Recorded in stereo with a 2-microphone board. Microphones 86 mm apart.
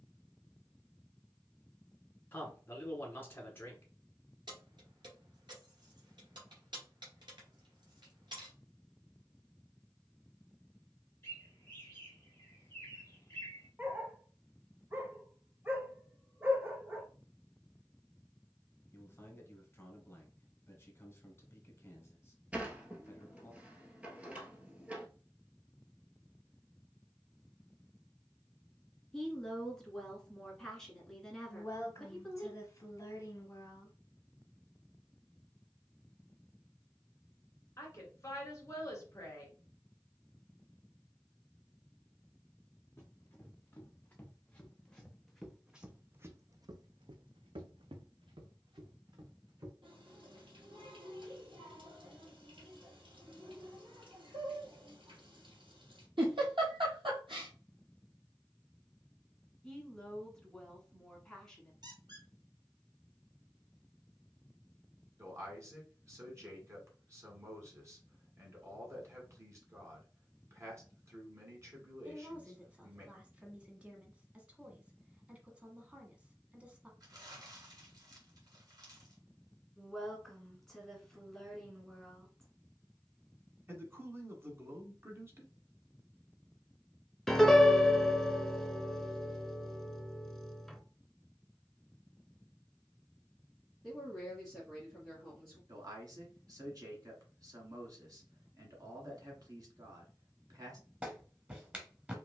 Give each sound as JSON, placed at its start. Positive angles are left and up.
{"t": 2.3, "sound": "a man speaking", "side_deg": 25, "distance_m": 1.6}
{"t": 4.5, "sound": "keys jangling", "side_deg": -60, "distance_m": 2.0}
{"t": 11.2, "sound": "a bird", "side_deg": 30, "distance_m": 2.0}
{"t": 13.8, "sound": "a dog barking", "side_deg": -20, "distance_m": 1.0}
{"t": 18.9, "sound": "a man speaking", "side_deg": 30, "distance_m": 1.6}
{"t": 22.5, "sound": "a sliding door", "side_deg": -15, "distance_m": 1.1}
{"t": 29.1, "sound": "a woman speaking", "side_deg": 10, "distance_m": 1.7}
{"t": 31.5, "sound": "a woman speaking", "side_deg": 35, "distance_m": 1.7}
{"t": 37.8, "sound": "a woman speaking", "side_deg": 35, "distance_m": 2.0}
{"t": 43.0, "sound": "running footsteps", "side_deg": 25, "distance_m": 2.0}
{"t": 49.8, "sound": "a running tap", "side_deg": -75, "distance_m": 2.5}
{"t": 56.2, "sound": "a giggle", "side_deg": -75, "distance_m": 1.8}
{"t": 59.6, "sound": "a woman speaking", "side_deg": 10, "distance_m": 1.5}
{"t": 61.8, "sound": "a squeak", "side_deg": -55, "distance_m": 1.3}
{"t": 65.2, "sound": "a man speaking", "side_deg": -35, "distance_m": 1.9}
{"t": 72.0, "sound": "a woman speaking", "side_deg": -15, "distance_m": 1.3}
{"t": 77.0, "sound": "crumpling", "side_deg": -45, "distance_m": 2.5}
{"t": 79.8, "sound": "a woman speaking", "side_deg": 0, "distance_m": 1.6}
{"t": 83.7, "sound": "a man speaking", "side_deg": -30, "distance_m": 1.2}
{"t": 87.3, "sound": "a piano", "side_deg": 0, "distance_m": 0.5}
{"t": 93.8, "sound": "a man speaking", "side_deg": 5, "distance_m": 1.5}
{"t": 95.7, "sound": "a man speaking", "side_deg": -45, "distance_m": 1.9}
{"t": 101.0, "sound": "a clap", "side_deg": -15, "distance_m": 1.2}